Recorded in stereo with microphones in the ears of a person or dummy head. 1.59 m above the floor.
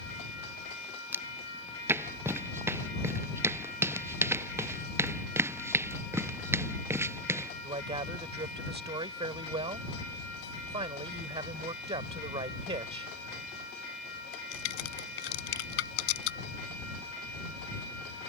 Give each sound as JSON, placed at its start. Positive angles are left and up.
{"t": 1.1, "sound": "footsteps", "side_deg": -10}
{"t": 7.6, "sound": "a man speaking", "side_deg": -30}
{"t": 14.3, "sound": "a crack", "side_deg": 65}